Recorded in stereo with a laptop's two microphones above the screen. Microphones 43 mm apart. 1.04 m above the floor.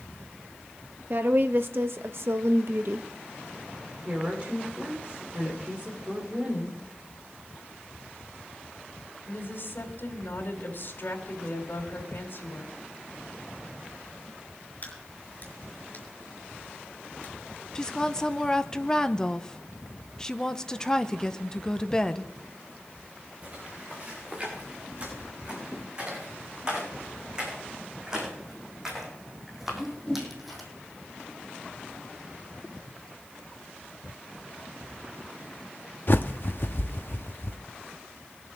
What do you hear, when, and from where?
1.1 s a woman speaking: 55° right (ahead or behind), 1.6 m; by 3.1 s 45° right (ahead or behind), 0.9 m
4.0 s a woman speaking: 30° right (ahead or behind), 3 m
9.3 s a woman speaking: 55° left (ahead or behind), 3.5 m
14.8 s a crack: 40° left (ahead or behind), 5 m
17.8 s a woman speaking: 20° left (ahead or behind), 0.8 m
23.4 s footsteps: 30° right (ahead or behind), 7 m; by 30.7 s centre (ahead or behind), 3 m
29.8 s a whoosh: 15° left (ahead or behind), 6 m
36.1 s a bird: 55° left (ahead or behind), 0.9 m